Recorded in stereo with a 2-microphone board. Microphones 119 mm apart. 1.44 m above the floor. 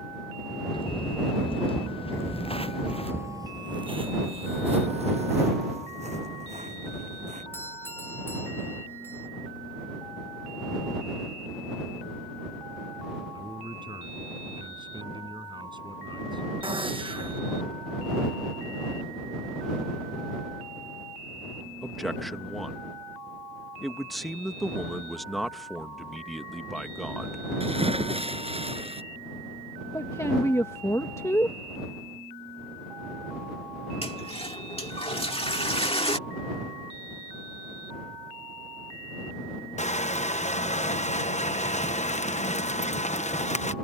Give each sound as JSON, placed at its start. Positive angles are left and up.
{"t": 0.7, "sound": "footsteps", "side_deg": 50}
{"t": 2.1, "sound": "footsteps", "side_deg": 25}
{"t": 7.5, "sound": "a doorbell", "side_deg": 20}
{"t": 13.3, "sound": "a man speaking", "side_deg": -40}
{"t": 16.6, "sound": "a gunshot", "side_deg": -50}
{"t": 21.8, "sound": "a man speaking", "side_deg": 0}
{"t": 27.6, "sound": "a splash", "side_deg": -55}
{"t": 29.9, "sound": "a woman speaking", "side_deg": 25}
{"t": 34.0, "sound": "a toilet flushing", "side_deg": 55}
{"t": 39.8, "sound": "crushing", "side_deg": 75}